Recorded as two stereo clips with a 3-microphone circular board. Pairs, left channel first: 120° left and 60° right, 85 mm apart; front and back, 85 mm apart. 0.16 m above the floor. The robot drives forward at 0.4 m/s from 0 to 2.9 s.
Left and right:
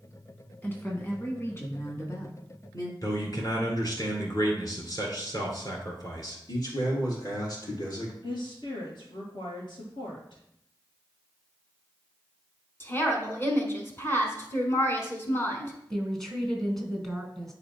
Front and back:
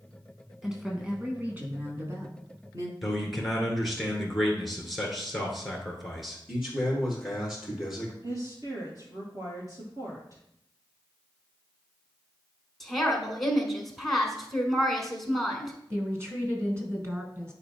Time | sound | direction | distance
0.6 | a woman speaking | 100° left | 1.1 m
3.0 | a man speaking | 90° left | 2 m
6.5 | a man speaking | 95° left | 3.5 m
8.2 | a woman speaking | 135° left | 3 m
12.8 | a woman speaking | 85° left | 1.3 m
15.9 | a woman speaking | 155° right | 1.7 m